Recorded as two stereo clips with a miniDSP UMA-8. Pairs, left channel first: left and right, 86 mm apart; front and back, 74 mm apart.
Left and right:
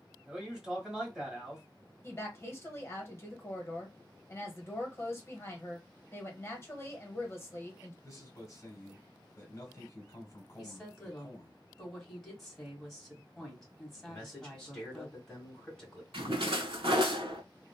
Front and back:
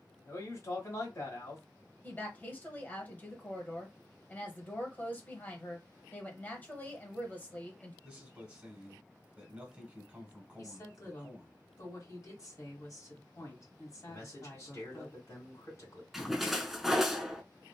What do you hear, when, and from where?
0.3 s a man speaking: 10° right, 1.7 m
2.0 s a woman speaking: 50° left, 1.1 m
8.0 s a man speaking: 115° left, 1.5 m
10.6 s a woman speaking: 5° left, 1.7 m
14.1 s a man speaking: 10° left, 1.9 m
16.1 s a splash: 90° right, 0.5 m